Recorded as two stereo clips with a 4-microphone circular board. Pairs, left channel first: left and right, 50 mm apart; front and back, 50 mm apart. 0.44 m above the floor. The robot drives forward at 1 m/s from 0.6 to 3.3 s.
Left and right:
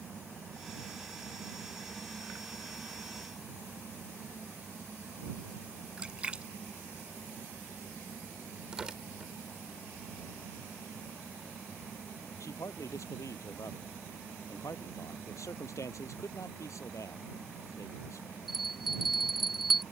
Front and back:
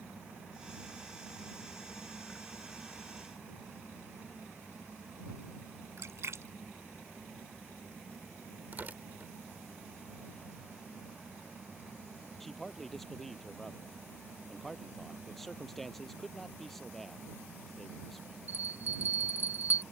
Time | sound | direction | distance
6.0 | a splash | 160° right | ?
8.7 | tearing paper | 155° right | ?
12.4 | a man speaking | 85° left | ?
18.5 | a bell | 175° right | ?